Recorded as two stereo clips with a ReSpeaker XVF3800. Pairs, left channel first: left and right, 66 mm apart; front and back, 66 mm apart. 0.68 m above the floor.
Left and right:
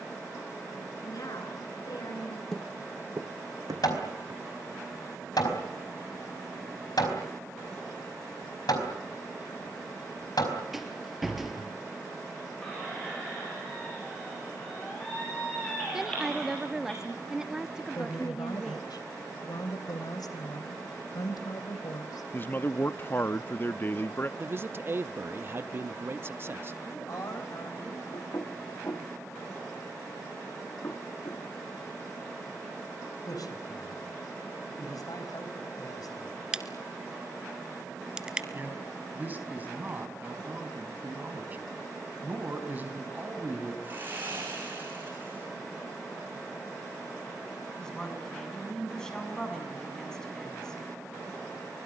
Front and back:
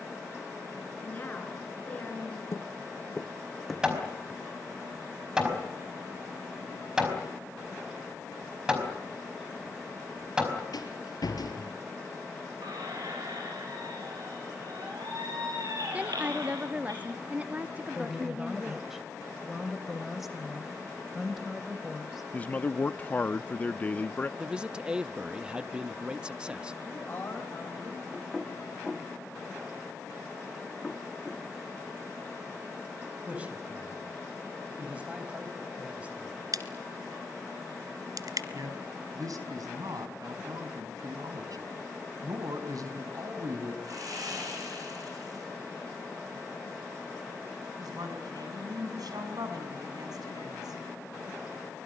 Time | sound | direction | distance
1.0 | a woman speaking | 65° left | 8.5 m
2.5 | footsteps | 5° left | 0.9 m
3.8 | hammering | 105° left | 4.5 m
10.7 | a rattle | straight ahead | 4 m
12.6 | a squeak | 170° left | 8.5 m
15.9 | a woman speaking | 160° right | 0.5 m
17.9 | a woman speaking | 95° left | 2.5 m
22.3 | a man speaking | 55° left | 0.7 m
24.4 | a man speaking | 115° right | 0.7 m
26.8 | a man speaking | 55° left | 4 m
28.1 | knocking | 90° left | 1.2 m
33.3 | a man speaking | 110° left | 4.5 m
36.5 | a crack | 165° right | 1.3 m
38.5 | a man speaking | 155° right | 4 m
43.8 | sawing | 150° right | 8.5 m
47.8 | a woman speaking | 170° left | 6 m